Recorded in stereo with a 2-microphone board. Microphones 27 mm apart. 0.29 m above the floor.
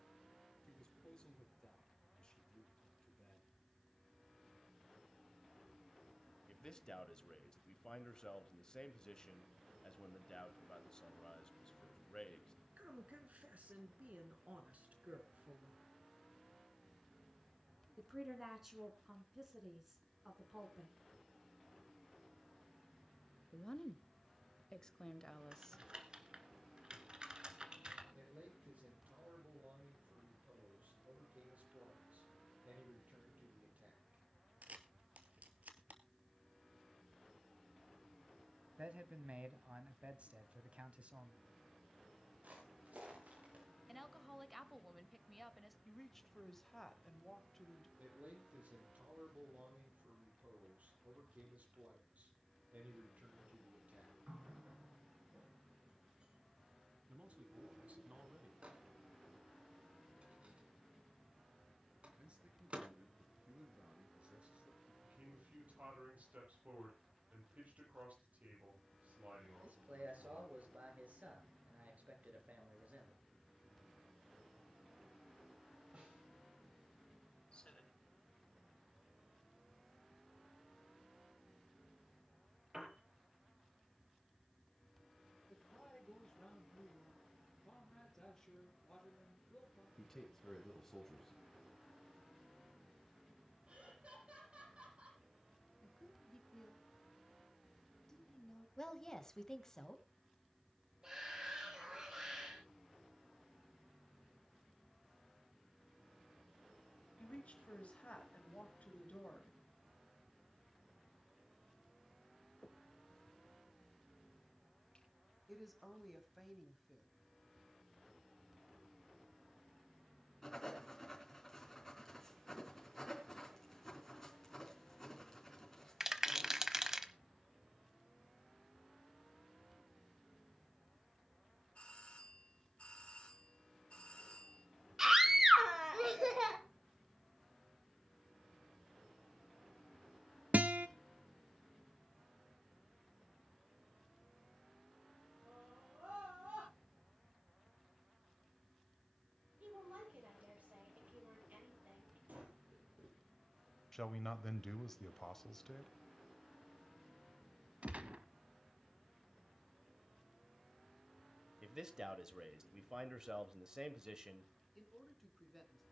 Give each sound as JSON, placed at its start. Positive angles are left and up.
{"t": 0.6, "sound": "a man speaking", "side_deg": 30, "distance_m": 4.5}
{"t": 6.5, "sound": "a man speaking", "side_deg": 30, "distance_m": 1.3}
{"t": 12.8, "sound": "a woman speaking", "side_deg": -70, "distance_m": 3.0}
{"t": 18.0, "sound": "a woman speaking", "side_deg": -10, "distance_m": 3.5}
{"t": 23.5, "sound": "a woman speaking", "side_deg": 25, "distance_m": 0.9}
{"t": 25.5, "sound": "typing on a keyboard", "side_deg": -35, "distance_m": 1.5}
{"t": 28.1, "sound": "a man speaking", "side_deg": -75, "distance_m": 8.0}
{"t": 34.6, "sound": "a camera shutter", "side_deg": -75, "distance_m": 1.2}
{"t": 38.8, "sound": "a man speaking", "side_deg": -55, "distance_m": 1.5}
{"t": 42.4, "sound": "footsteps", "side_deg": -80, "distance_m": 7.0}
{"t": 43.9, "sound": "a woman speaking", "side_deg": -5, "distance_m": 1.1}
{"t": 45.9, "sound": "a woman speaking", "side_deg": 10, "distance_m": 1.5}
{"t": 48.0, "sound": "a man speaking", "side_deg": -75, "distance_m": 7.0}
{"t": 54.3, "sound": "a running tap", "side_deg": -40, "distance_m": 3.0}
{"t": 57.1, "sound": "a man speaking", "side_deg": -60, "distance_m": 2.0}
{"t": 58.6, "sound": "a microwave", "side_deg": -50, "distance_m": 3.0}
{"t": 62.2, "sound": "a man speaking", "side_deg": -50, "distance_m": 4.0}
{"t": 65.0, "sound": "a man speaking", "side_deg": -80, "distance_m": 9.5}
{"t": 69.6, "sound": "a man speaking", "side_deg": -75, "distance_m": 4.5}
{"t": 75.9, "sound": "a snare drum", "side_deg": -45, "distance_m": 8.5}
{"t": 77.5, "sound": "a man speaking", "side_deg": 40, "distance_m": 4.0}
{"t": 82.7, "sound": "a piano", "side_deg": -30, "distance_m": 5.5}
{"t": 85.5, "sound": "a man speaking", "side_deg": 15, "distance_m": 4.5}
{"t": 90.0, "sound": "a man speaking", "side_deg": 15, "distance_m": 2.5}
{"t": 93.7, "sound": "laughter", "side_deg": -50, "distance_m": 9.0}
{"t": 95.8, "sound": "a woman speaking", "side_deg": 20, "distance_m": 2.5}
{"t": 98.8, "sound": "a woman speaking", "side_deg": 20, "distance_m": 1.8}
{"t": 101.0, "sound": "a shout", "side_deg": -30, "distance_m": 6.0}
{"t": 107.2, "sound": "a woman speaking", "side_deg": 60, "distance_m": 4.5}
{"t": 112.6, "sound": "a finger snap", "side_deg": 30, "distance_m": 5.0}
{"t": 115.5, "sound": "a woman speaking", "side_deg": 0, "distance_m": 1.5}
{"t": 120.4, "sound": "writing", "side_deg": 15, "distance_m": 4.0}
{"t": 126.0, "sound": "a rattle", "side_deg": -20, "distance_m": 0.9}
{"t": 131.8, "sound": "a doorbell", "side_deg": 45, "distance_m": 4.0}
{"t": 135.0, "sound": "a scream", "side_deg": -20, "distance_m": 1.4}
{"t": 140.5, "sound": "a guitar", "side_deg": -80, "distance_m": 0.6}
{"t": 145.4, "sound": "a scream", "side_deg": -75, "distance_m": 7.5}
{"t": 149.6, "sound": "a woman speaking", "side_deg": -75, "distance_m": 8.5}
{"t": 152.3, "sound": "breathing", "side_deg": -80, "distance_m": 6.5}
{"t": 153.9, "sound": "a man speaking", "side_deg": 15, "distance_m": 1.1}
{"t": 157.8, "sound": "a gunshot", "side_deg": -60, "distance_m": 1.2}
{"t": 161.6, "sound": "a man speaking", "side_deg": -25, "distance_m": 1.4}
{"t": 164.8, "sound": "a man speaking", "side_deg": 5, "distance_m": 3.0}